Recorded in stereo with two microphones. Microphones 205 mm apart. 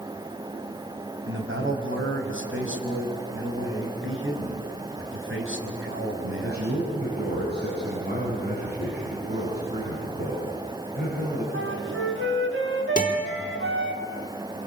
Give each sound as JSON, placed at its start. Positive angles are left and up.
{"t": 1.2, "sound": "a man speaking", "side_deg": -75, "distance_m": 4.5}
{"t": 6.4, "sound": "a man speaking", "side_deg": -50, "distance_m": 7.5}
{"t": 11.5, "sound": "a flute", "side_deg": -85, "distance_m": 2.0}
{"t": 13.0, "sound": "a guitar", "side_deg": 40, "distance_m": 2.5}